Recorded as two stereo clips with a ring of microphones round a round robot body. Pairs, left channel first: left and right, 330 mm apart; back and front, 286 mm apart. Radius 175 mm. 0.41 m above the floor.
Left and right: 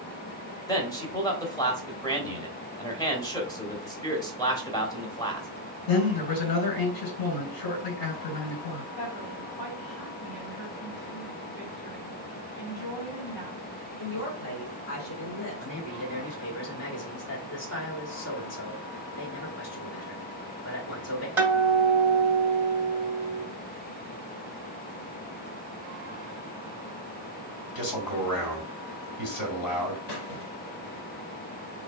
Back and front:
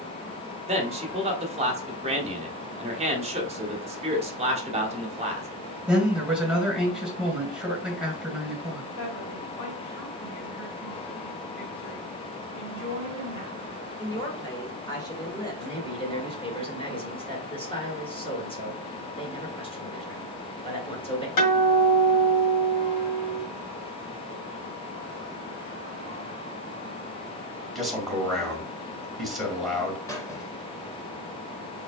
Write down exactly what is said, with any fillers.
Then she pulled out the flask with brandy in it, and her hand shook so that the spirit splashed about in the flask. Then there was another anxious moment shortly after nine o'clock. In your place, I should admit. They read in their newspapers and magazines that the style is so-and-so. They never question the matter, but at once obey. Guess I'll go around, he said aloud.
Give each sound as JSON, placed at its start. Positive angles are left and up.
{"t": 0.7, "sound": "a man speaking", "azimuth_deg": 30, "distance_m": 1.5}
{"t": 5.9, "sound": "a man speaking", "azimuth_deg": 85, "distance_m": 2.5}
{"t": 9.0, "sound": "a woman speaking", "azimuth_deg": 145, "distance_m": 3.0}
{"t": 14.0, "sound": "a woman speaking", "azimuth_deg": 105, "distance_m": 1.5}
{"t": 15.6, "sound": "a man speaking", "azimuth_deg": 115, "distance_m": 2.0}
{"t": 21.4, "sound": "a guitar", "azimuth_deg": -175, "distance_m": 1.9}
{"t": 27.8, "sound": "a man speaking", "azimuth_deg": 90, "distance_m": 2.0}
{"t": 30.1, "sound": "a squeak", "azimuth_deg": 100, "distance_m": 2.0}